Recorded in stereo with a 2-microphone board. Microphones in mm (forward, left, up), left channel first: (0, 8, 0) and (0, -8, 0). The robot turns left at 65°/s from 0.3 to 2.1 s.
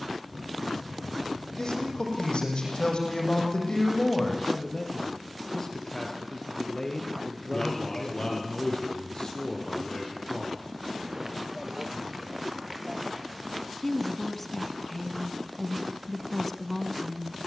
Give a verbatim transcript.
Hey, cookies, and she tells me about the dear Lord. Mister Casper is to be laid with the drum of the loud noise and swore by way of call. He was horseback came over the coast of Alzheimer's.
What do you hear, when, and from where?
1.5 s a man speaking: 130° left, 7 m; by 4.4 s 90° left, 7 m
4.5 s a man speaking: 35° left (ahead or behind), 3.5 m
7.5 s a man speaking: 50° left (ahead or behind), 5 m
10.9 s footsteps: 25° right (ahead or behind), 0.9 m; by 13.7 s 15° right (ahead or behind), 3.5 m
13.8 s a woman speaking: 15° left (ahead or behind), 1.3 m